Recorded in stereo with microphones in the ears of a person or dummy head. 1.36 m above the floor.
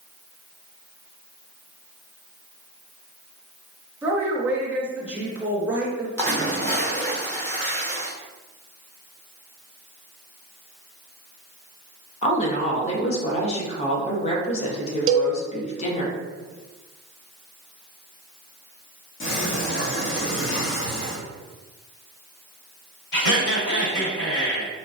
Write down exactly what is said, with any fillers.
Throw your weight against the G-pole right and all in all, it was what I should call a representative roast beef dinner.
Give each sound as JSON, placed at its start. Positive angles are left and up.
{"t": 4.0, "sound": "a woman speaking", "side_deg": -5, "distance_m": 0.6}
{"t": 6.2, "sound": "a splash", "side_deg": 20, "distance_m": 0.6}
{"t": 12.2, "sound": "a woman speaking", "side_deg": 40, "distance_m": 0.7}
{"t": 15.1, "sound": "a cowbell", "side_deg": -20, "distance_m": 0.5}
{"t": 19.2, "sound": "a sliding door", "side_deg": 60, "distance_m": 0.8}
{"t": 23.1, "sound": "laughter", "side_deg": 85, "distance_m": 1.7}